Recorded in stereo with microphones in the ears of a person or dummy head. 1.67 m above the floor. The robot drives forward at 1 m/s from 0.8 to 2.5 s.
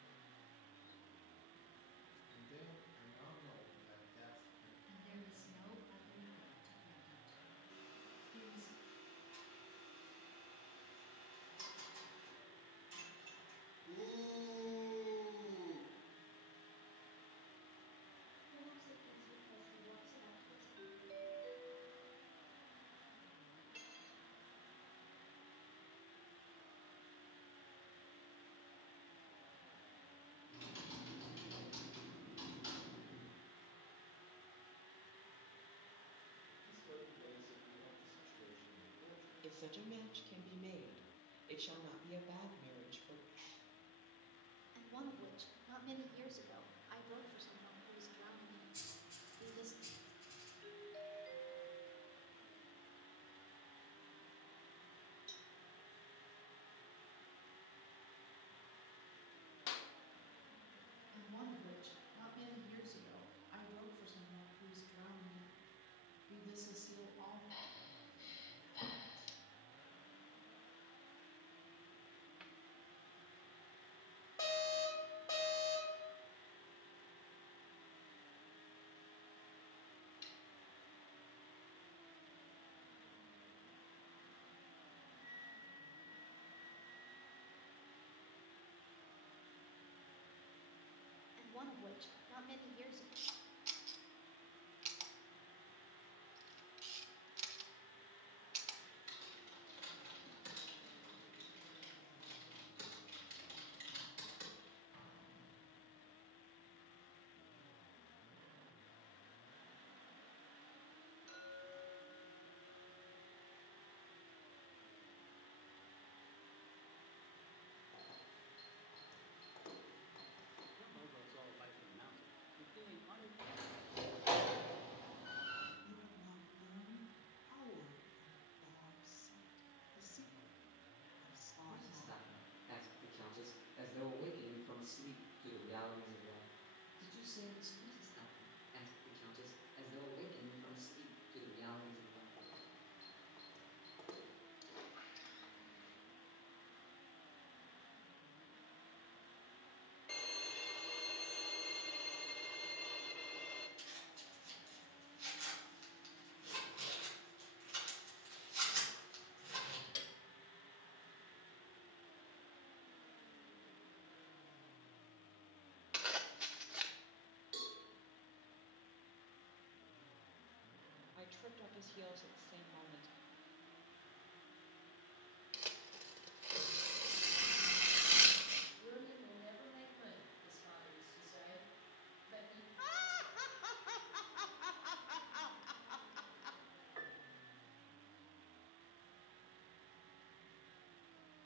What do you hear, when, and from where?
2.3 s a man speaking: 45° left (ahead or behind), 1.7 m; by 4.8 s 40° left (ahead or behind), 1.8 m
4.9 s a woman speaking: centre (ahead or behind), 2 m
7.7 s a blender: 60° right (ahead or behind), 4 m
13.9 s a shout: 75° right (ahead or behind), 3 m
18.5 s a woman speaking: 65° right (ahead or behind), 3.5 m
20.8 s a doorbell: 15° right (ahead or behind), 0.8 m
23.7 s cutlery clinking: 5° right (ahead or behind), 1.6 m
30.5 s typing on a keyboard: 20° right (ahead or behind), 3.5 m
36.6 s a man speaking: 45° right (ahead or behind), 3.5 m
39.4 s a woman speaking: 35° right (ahead or behind), 1.2 m
43.3 s chewing: 50° right (ahead or behind), 2.0 m
44.8 s a woman speaking: 65° right (ahead or behind), 0.8 m
48.7 s writing: 15° right (ahead or behind), 1.2 m
50.6 s a doorbell: 10° right (ahead or behind), 1.8 m
55.3 s a cowbell: 20° right (ahead or behind), 1.0 m
59.7 s a clap: 60° left (ahead or behind), 0.5 m
61.1 s a woman speaking: 45° right (ahead or behind), 2 m
67.5 s breathing: 15° left (ahead or behind), 1.3 m
72.4 s a cupboard door: 5° right (ahead or behind), 0.6 m
74.4 s an alarm: 25° left (ahead or behind), 1.9 m
80.2 s a snare drum: 15° left (ahead or behind), 2 m
85.2 s a flute: 20° right (ahead or behind), 1.8 m
91.4 s a woman speaking: centre (ahead or behind), 0.8 m
93.1 s a camera shutter: 40° right (ahead or behind), 0.7 m
98.8 s typing on a keyboard: 40° right (ahead or behind), 2.5 m
104.9 s an explosion: 70° right (ahead or behind), 2 m
111.3 s a chime: 70° right (ahead or behind), 2.5 m
117.9 s keys jangling: 45° left (ahead or behind), 1.4 m
120.8 s a man speaking: 20° right (ahead or behind), 0.9 m
123.4 s a door slam: 20° right (ahead or behind), 3.5 m
125.8 s a woman speaking: 80° left, 0.7 m
131.7 s a man speaking: 85° right, 3.5 m
137.8 s a man speaking: 25° right (ahead or behind), 3.5 m
142.4 s keys jangling: 5° right (ahead or behind), 1.1 m
144.6 s a squeak: 15° left (ahead or behind), 1.2 m
150.1 s a violin: 15° left (ahead or behind), 0.5 m
153.8 s a zipper: 80° right, 4 m
159.9 s a piano: 20° left (ahead or behind), 0.9 m
165.9 s a zipper: 10° right (ahead or behind), 0.5 m
167.5 s a cowbell: 55° right (ahead or behind), 2.5 m
171.2 s a woman speaking: 30° right (ahead or behind), 0.8 m
175.5 s tearing paper: 15° right (ahead or behind), 0.6 m
178.8 s a woman speaking: 45° right (ahead or behind), 2 m
182.8 s laughter: 55° left (ahead or behind), 0.6 m
187.0 s a piano: 20° right (ahead or behind), 0.7 m